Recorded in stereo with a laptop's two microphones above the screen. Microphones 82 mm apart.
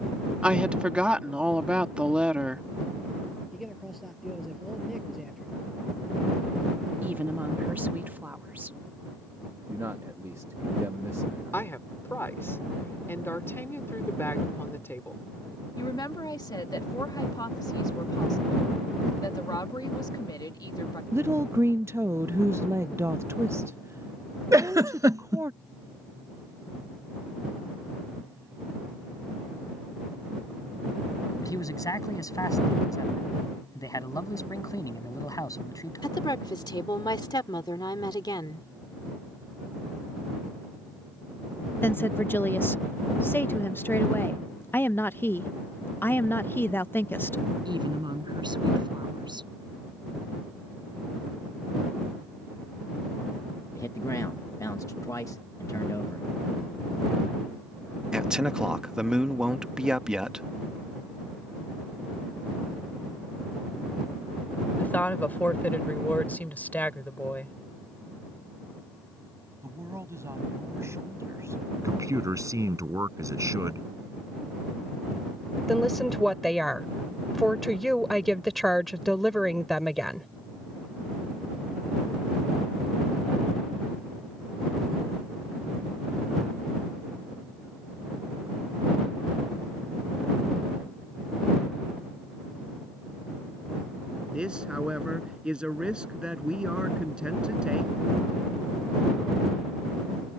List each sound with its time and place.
0.4 s a woman speaking: 15° right (ahead or behind)
3.5 s a man speaking: centre (ahead or behind)
7.0 s a woman speaking: 25° right (ahead or behind)
9.7 s a man speaking: 40° right (ahead or behind)
11.5 s a woman speaking: 30° left (ahead or behind)
15.8 s a woman speaking: 60° left (ahead or behind)
21.1 s a woman speaking: 35° right (ahead or behind)
24.5 s a giggle: 45° right (ahead or behind)
31.4 s a man speaking: 50° left (ahead or behind)
36.0 s a woman speaking: 70° left (ahead or behind)
41.8 s a woman speaking: 25° left (ahead or behind)
47.6 s a woman speaking: 80° right
53.8 s a man speaking: 45° left (ahead or behind)
58.1 s a man speaking: 10° right (ahead or behind)
64.8 s a woman speaking: 20° left (ahead or behind)
69.6 s a man speaking: 40° right (ahead or behind)
71.8 s a man speaking: 45° right (ahead or behind)
75.7 s a woman speaking: centre (ahead or behind)
94.3 s a man speaking: 10° right (ahead or behind)